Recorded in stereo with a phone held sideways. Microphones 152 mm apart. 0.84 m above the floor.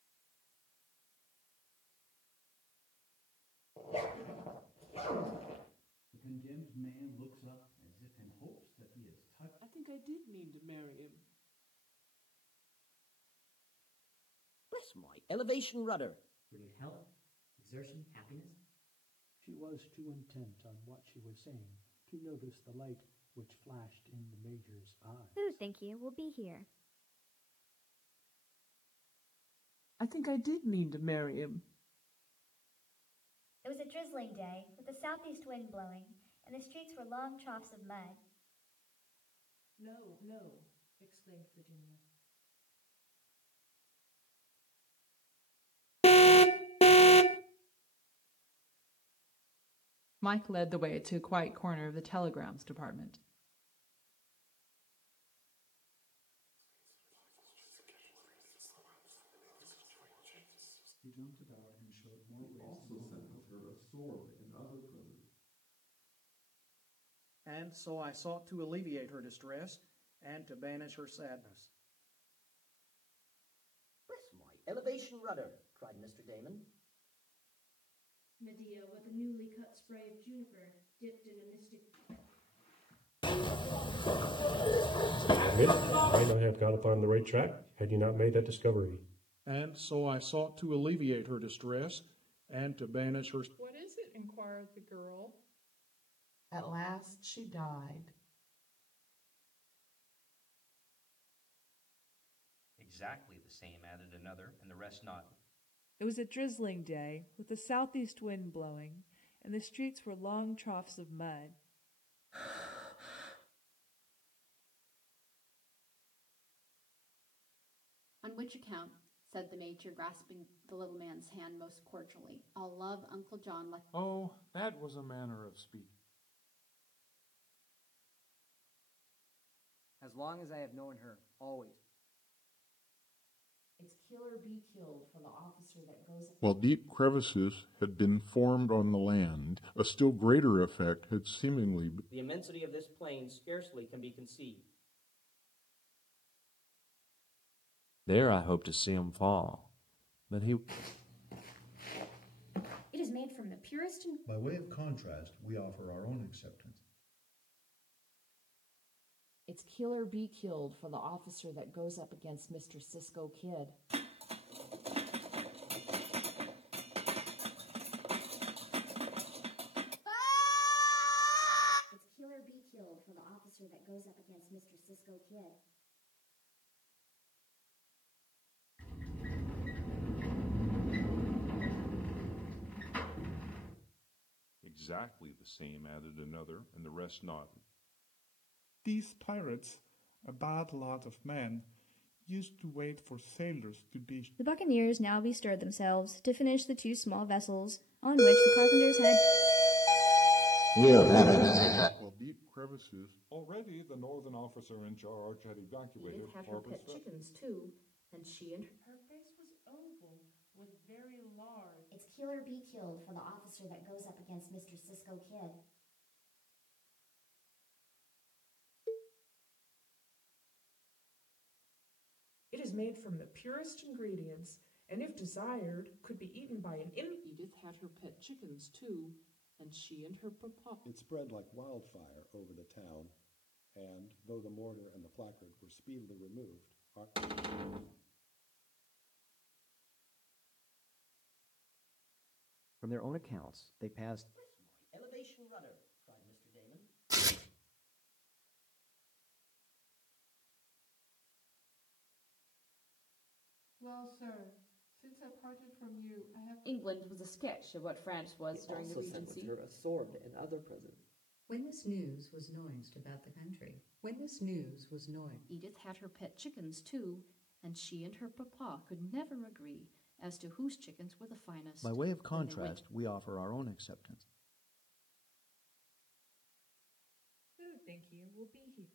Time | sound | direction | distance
3.8 | a zipper | 40° left (ahead or behind) | 8.5 m
6.1 | a man speaking | 55° left (ahead or behind) | 5.5 m
9.6 | a woman speaking | 40° right (ahead or behind) | 2.5 m
14.7 | a man speaking | 35° left (ahead or behind) | 0.7 m
16.5 | a man speaking | 80° left | 9 m
19.4 | a man speaking | 20° right (ahead or behind) | 1.8 m
25.4 | a woman speaking | 10° right (ahead or behind) | 0.6 m
30.0 | a woman speaking | 25° left (ahead or behind) | 0.8 m
33.6 | a woman speaking | 15° left (ahead or behind) | 5 m
39.8 | a woman speaking | 85° left | 7.5 m
46.0 | an alarm | 45° left (ahead or behind) | 1.0 m
50.2 | a woman speaking | 5° left (ahead or behind) | 1.1 m
56.6 | whispering | 15° right (ahead or behind) | 2.5 m
61.0 | a man speaking | 80° left | 7.5 m
62.4 | a man speaking | 40° left (ahead or behind) | 8.5 m
67.5 | a man speaking | 20° right (ahead or behind) | 1.4 m
74.1 | a man speaking | 20° right (ahead or behind) | 2.5 m
78.4 | a woman speaking | 70° left (ahead or behind) | 9 m
81.9 | a splash | 40° left (ahead or behind) | 10 m
83.2 | a zipper | 30° left (ahead or behind) | 0.7 m
85.3 | a man speaking | 55° right (ahead or behind) | 3 m
89.5 | a man speaking | 35° right (ahead or behind) | 1.0 m
93.6 | a woman speaking | 75° right (ahead or behind) | 2.5 m
96.5 | a woman speaking | 25° left (ahead or behind) | 3.5 m
102.8 | a man speaking | 5° left (ahead or behind) | 3.5 m
106.0 | a woman speaking | 60° left (ahead or behind) | 0.8 m
112.3 | breathing | 5° right (ahead or behind) | 4 m
118.2 | a woman speaking | 30° right (ahead or behind) | 2 m
123.9 | a man speaking | 30° left (ahead or behind) | 1.1 m
130.0 | a man speaking | 20° left (ahead or behind) | 1.2 m
133.8 | a woman speaking | 50° left (ahead or behind) | 5.5 m
136.4 | a man speaking | 30° left (ahead or behind) | 0.6 m
142.1 | a man speaking | 35° left (ahead or behind) | 2.5 m
148.1 | a man speaking | 35° left (ahead or behind) | 0.5 m
150.7 | footsteps | 70° left (ahead or behind) | 4.5 m
152.9 | a woman speaking | 70° left (ahead or behind) | 2.5 m
154.3 | a man speaking | 80° left | 3.5 m
159.5 | a woman speaking | 35° right (ahead or behind) | 1.1 m
163.9 | dishes clattering | 40° right (ahead or behind) | 0.8 m
170.1 | a shout | 25° left (ahead or behind) | 1.7 m
171.9 | a woman speaking | 85° left | 9 m
178.8 | a sliding door | 10° left (ahead or behind) | 4 m
184.6 | a man speaking | 35° left (ahead or behind) | 0.9 m
188.8 | a man speaking | 50° left (ahead or behind) | 1.0 m
194.4 | a woman speaking | 60° left (ahead or behind) | 0.8 m
198.2 | a doorbell | 20° left (ahead or behind) | 1.0 m
202.0 | a man speaking | 25° right (ahead or behind) | 1.1 m
203.3 | a man speaking | 45° left (ahead or behind) | 1.3 m
206.0 | a woman speaking | 5° right (ahead or behind) | 4 m
208.8 | a woman speaking | 80° left | 5.5 m
211.9 | a woman speaking | 60° left (ahead or behind) | 6 m
218.9 | a cowbell | 30° left (ahead or behind) | 0.6 m
222.5 | a woman speaking | 65° left (ahead or behind) | 3.5 m
227.2 | a woman speaking | 35° right (ahead or behind) | 2.5 m
230.8 | a man speaking | 50° left (ahead or behind) | 1.3 m
237.2 | a cupboard door | 35° right (ahead or behind) | 2.5 m
242.8 | a man speaking | centre (ahead or behind) | 0.6 m
244.3 | a man speaking | 50° left (ahead or behind) | 4.5 m
247.1 | tearing paper | 25° right (ahead or behind) | 1.5 m
253.8 | a woman speaking | 80° left | 7 m
256.6 | a woman speaking | 25° left (ahead or behind) | 1.6 m
258.5 | a man speaking | 70° right (ahead or behind) | 3 m
261.5 | a woman speaking | 75° left (ahead or behind) | 2.5 m
264.0 | a woman speaking | 80° right | 2.5 m
265.5 | a woman speaking | 5° left (ahead or behind) | 1.9 m
271.8 | a man speaking | 30° left (ahead or behind) | 0.7 m
277.6 | a woman speaking | 70° right (ahead or behind) | 3.5 m